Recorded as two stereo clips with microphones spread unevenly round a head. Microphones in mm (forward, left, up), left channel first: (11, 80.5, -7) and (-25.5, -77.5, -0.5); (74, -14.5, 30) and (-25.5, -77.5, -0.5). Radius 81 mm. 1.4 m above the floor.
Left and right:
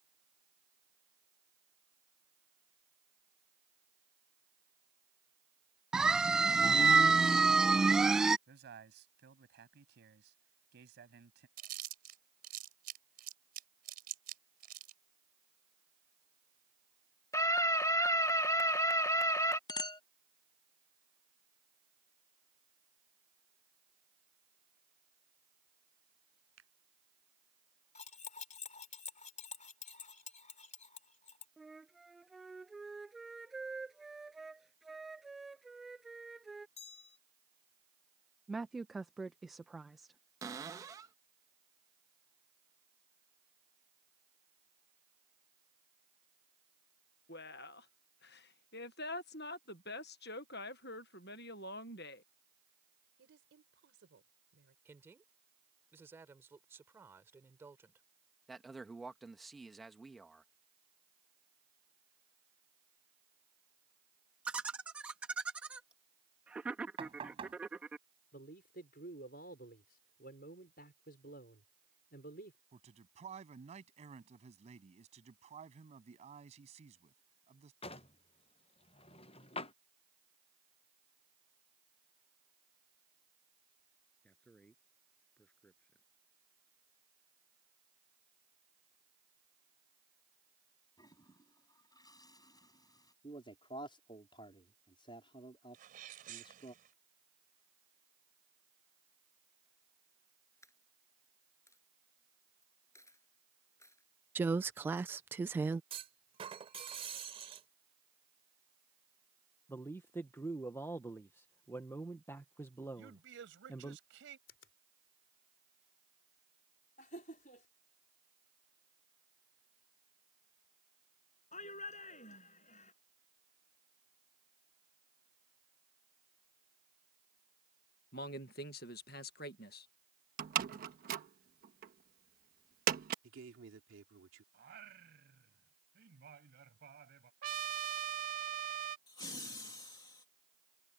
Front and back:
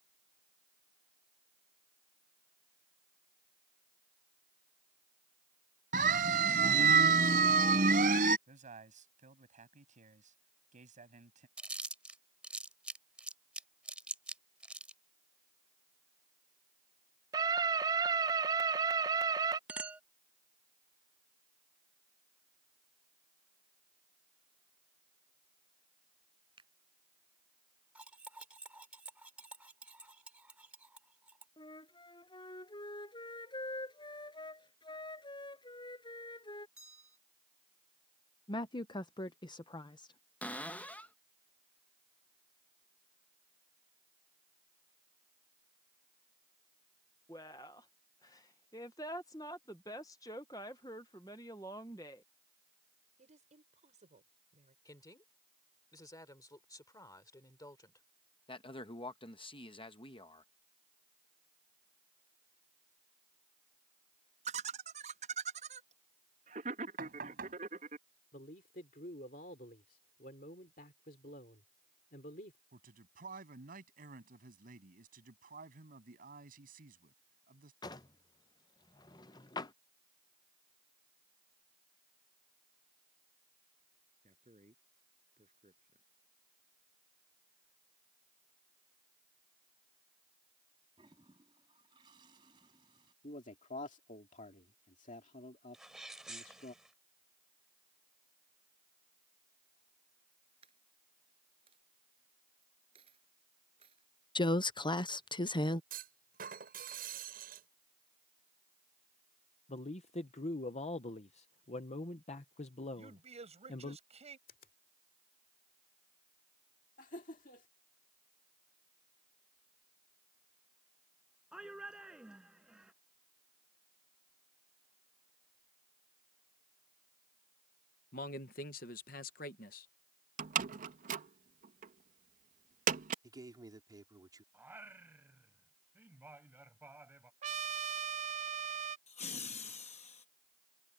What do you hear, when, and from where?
5.9 s a siren: 170° left
8.5 s a man speaking: 130° right
11.6 s chewing: 65° right
17.3 s a scream: 150° left
19.7 s a clink: 110° left
26.6 s a finger snap: 100° right
27.9 s cutlery clinking: 125° left
31.6 s a flute: 15° right
36.8 s a bell: 130° left
38.5 s a woman speaking: 15° right
40.4 s a cupboard door: 35° right
47.3 s a woman speaking: 105° left
53.2 s a woman speaking: 120° right
54.9 s a woman speaking: 25° right
58.5 s a man speaking: 15° right
64.5 s laughter: 175° left
67.0 s knocking: 160° right
68.3 s a man speaking: 40° left
72.7 s a man speaking: 155° right
77.8 s a drawer: 30° left
84.2 s a man speaking: 160° left
91.0 s a toilet flushing: 145° left
93.2 s a man speaking: 15° left
95.7 s a sneeze: 60° right
100.6 s a dropped coin: 150° left
104.3 s a woman speaking: 25° right
105.9 s a clunk: 160° right
109.7 s a man speaking: straight ahead
113.0 s a man speaking: 115° right
114.5 s a finger snap: 55° left
117.0 s laughter: 30° left
121.5 s a shout: 125° left
128.1 s a man speaking: 40° left
130.4 s a door slam: 140° right
133.2 s a man speaking: 90° right
134.5 s singing: 75° right
137.4 s a trumpet: 130° right
139.1 s laughter: 10° left